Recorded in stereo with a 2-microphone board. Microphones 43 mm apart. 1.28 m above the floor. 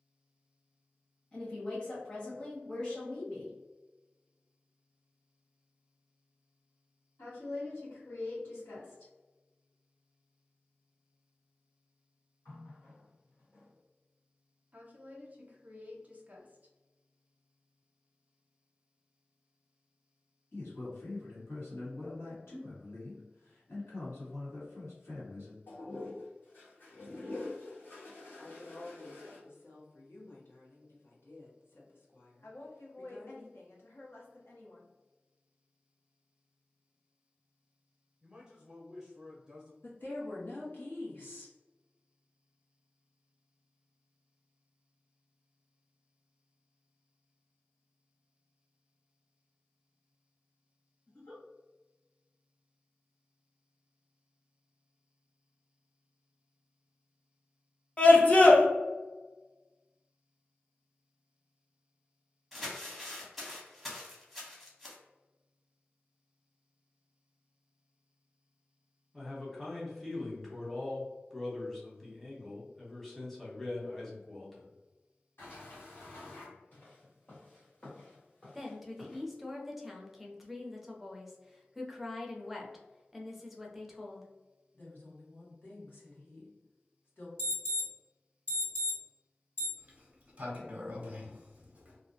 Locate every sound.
1.3 s a woman speaking: 25° left (ahead or behind), 0.9 m
7.2 s a woman speaking: 80° left, 1.4 m
12.4 s a running tap: 80° left, 1.6 m
14.7 s a woman speaking: 40° right (ahead or behind), 0.6 m
20.5 s a man speaking: 80° left, 1.5 m
25.7 s a toilet flushing: 55° left (ahead or behind), 1.3 m
28.4 s a woman speaking: 65° left (ahead or behind), 0.8 m
32.4 s a woman speaking: 70° left (ahead or behind), 0.8 m
38.2 s a man speaking: 10° right (ahead or behind), 0.5 m
39.8 s a woman speaking: 55° left (ahead or behind), 0.8 m
51.1 s a giggle: 55° left (ahead or behind), 1.6 m
58.0 s a scream: 35° left (ahead or behind), 0.6 m
62.5 s crumpling: centre (ahead or behind), 0.9 m
69.1 s a man speaking: 5° left (ahead or behind), 0.9 m
75.4 s a sliding door: 70° left (ahead or behind), 1.6 m
76.7 s footsteps: 50° left (ahead or behind), 1.9 m; by 79.2 s 10° left (ahead or behind), 1.3 m
78.5 s a woman speaking: 5° right (ahead or behind), 0.5 m
84.7 s a woman speaking: 50° left (ahead or behind), 1.1 m
87.4 s an alarm: 85° left, 1.6 m
89.8 s a sliding door: 35° right (ahead or behind), 0.7 m